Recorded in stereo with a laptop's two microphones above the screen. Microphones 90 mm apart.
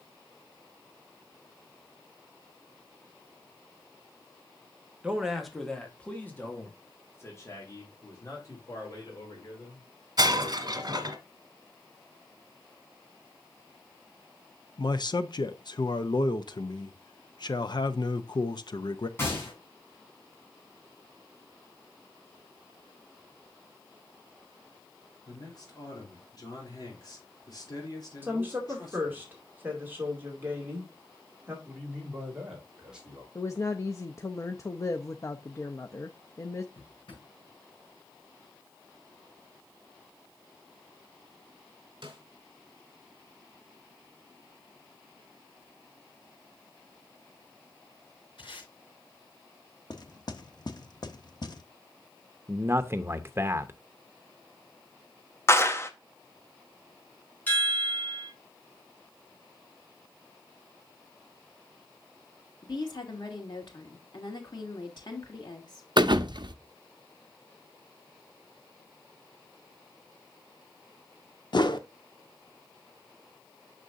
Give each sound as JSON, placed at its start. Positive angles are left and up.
{"t": 5.0, "sound": "a man speaking", "side_deg": -10, "distance_m": 1.1}
{"t": 10.2, "sound": "breaking glass", "side_deg": -50, "distance_m": 1.2}
{"t": 14.8, "sound": "a man speaking", "side_deg": 55, "distance_m": 0.7}
{"t": 19.2, "sound": "a gunshot", "side_deg": 30, "distance_m": 4.0}
{"t": 25.3, "sound": "a man speaking", "side_deg": 50, "distance_m": 3.0}
{"t": 28.2, "sound": "a woman speaking", "side_deg": -25, "distance_m": 2.5}
{"t": 31.6, "sound": "a man speaking", "side_deg": -10, "distance_m": 2.5}
{"t": 33.4, "sound": "a woman speaking", "side_deg": 35, "distance_m": 0.6}
{"t": 36.8, "sound": "a drawer", "side_deg": 70, "distance_m": 5.5}
{"t": 42.0, "sound": "a snare drum", "side_deg": -70, "distance_m": 1.8}
{"t": 48.4, "sound": "tape being pulled", "side_deg": 70, "distance_m": 5.5}
{"t": 49.9, "sound": "knocking", "side_deg": 55, "distance_m": 1.0}
{"t": 52.5, "sound": "a man speaking", "side_deg": -30, "distance_m": 0.7}
{"t": 55.5, "sound": "a clap", "side_deg": 30, "distance_m": 0.6}
{"t": 57.5, "sound": "a chime", "side_deg": 20, "distance_m": 4.0}
{"t": 62.6, "sound": "a woman speaking", "side_deg": 60, "distance_m": 2.5}
{"t": 66.0, "sound": "a thud", "side_deg": -60, "distance_m": 0.6}
{"t": 71.5, "sound": "a whoosh", "side_deg": 60, "distance_m": 0.7}